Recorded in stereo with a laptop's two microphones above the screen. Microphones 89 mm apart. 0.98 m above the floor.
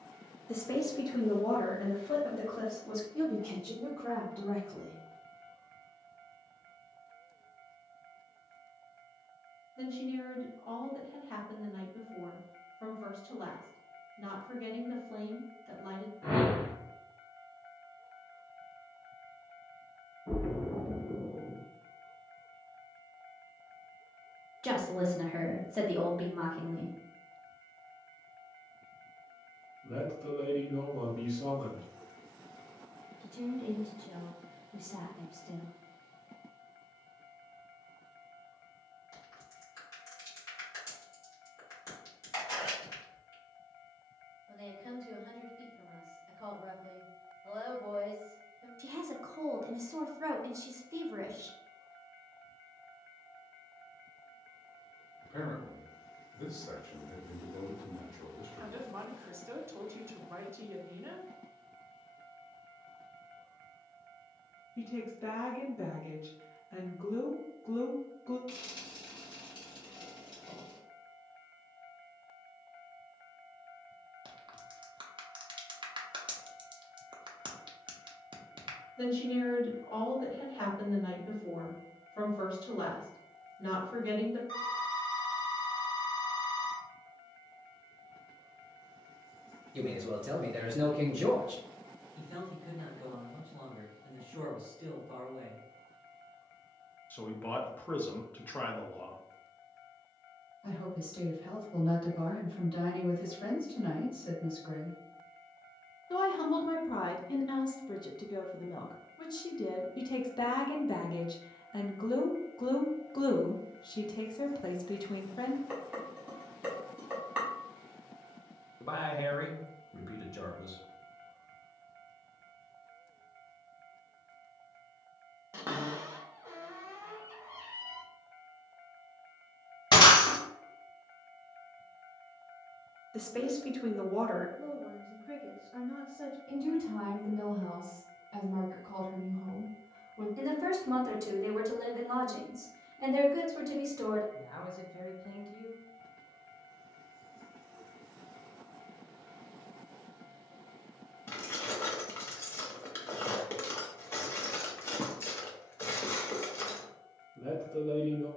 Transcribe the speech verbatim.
The space between the water and the foot of the cliffs was... You'll be catching a crab directly. Then she narrated all that had happened the night before, from first to last, not forgetting the flame that lighted... Just listen to her, said the old bee mockingly. Let the Lady Noma be summoned. He turned into Joe, who sat there still. When they had come to a hundred feet from us, I called roughly, "Hello, boys." She has a cold and a sore throat, and she's feverish. Apparently, this section had been devoted to natural history. And if Monte Cristo told you to write to Yanina? He takes bag and baggage, and glue, glue, glue. Then she narrated all that had happened the night before, from first to last, not forgetting the... You may as well tell me there is no King George. He felt he could not go on much longer, and the shore was still far away. So he bought a prism to try the law. I hope his state of health will not debar him from dining with his friends tonight, said Miss Grey. So I humbled my pride and asked Bridget to go for the milk, which she did. She takes bag and baggage, and glue, glue, glue, she takes her place between friends. Goodbye, Harry, repeated Jarvis. The space between the water... Glowworms and crickets are not such... In due time, the mill house, as Margaret called her new home, was... In the first month or two, they were to live in lodgings, and their goods were to be stored... Now is it very plain to you? Let the lady know.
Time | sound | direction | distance
0.5 | a woman speaking | 25° left (ahead or behind) | 0.7 m
3.1 | a woman speaking | 20° left (ahead or behind) | 1.0 m
9.8 | a woman speaking | 35° left (ahead or behind) | 1.4 m
16.2 | a whoosh | 35° left (ahead or behind) | 1.3 m
20.3 | a splash | 60° left (ahead or behind) | 1.6 m
24.6 | a woman speaking | centre (ahead or behind) | 0.7 m
29.8 | a man speaking | 20° left (ahead or behind) | 1.5 m
33.2 | a woman speaking | 10° left (ahead or behind) | 1.4 m
39.1 | a crack | 35° left (ahead or behind) | 1.5 m
42.3 | a camera shutter | 45° left (ahead or behind) | 1.9 m
44.5 | a woman speaking | 35° left (ahead or behind) | 1.8 m
48.8 | a woman speaking | 35° right (ahead or behind) | 0.5 m
55.2 | a man speaking | 45° left (ahead or behind) | 1.5 m
58.6 | a woman speaking | 30° right (ahead or behind) | 0.7 m
64.8 | a woman speaking | 30° left (ahead or behind) | 0.7 m
68.5 | frying | 60° left (ahead or behind) | 1.5 m
74.2 | a crack | 60° right (ahead or behind) | 0.5 m
79.0 | a woman speaking | 55° left (ahead or behind) | 1.8 m
84.5 | a phone ringing | 55° left (ahead or behind) | 0.7 m
89.7 | a man speaking | 10° right (ahead or behind) | 0.8 m
92.2 | a man speaking | 60° left (ahead or behind) | 1.6 m
97.1 | a man speaking | 20° left (ahead or behind) | 0.7 m
100.6 | a woman speaking | 70° left (ahead or behind) | 1.5 m
106.1 | a woman speaking | 55° left (ahead or behind) | 0.6 m
110.0 | a woman speaking | 55° left (ahead or behind) | 0.6 m
115.7 | dishes clattering | 15° right (ahead or behind) | 0.8 m
118.8 | a man speaking | 40° left (ahead or behind) | 0.6 m
125.5 | a cupboard door | 30° right (ahead or behind) | 0.5 m
129.9 | breaking glass | 60° left (ahead or behind) | 1.2 m
133.1 | a woman speaking | 5° left (ahead or behind) | 0.8 m
134.6 | a woman speaking | 15° left (ahead or behind) | 1.4 m
136.5 | a woman speaking | 70° left (ahead or behind) | 1.5 m
140.4 | a woman speaking | 35° right (ahead or behind) | 0.7 m
144.3 | a man speaking | 65° left (ahead or behind) | 0.7 m
151.3 | keys jangling | 30° left (ahead or behind) | 0.7 m
157.3 | a man speaking | 15° left (ahead or behind) | 1.3 m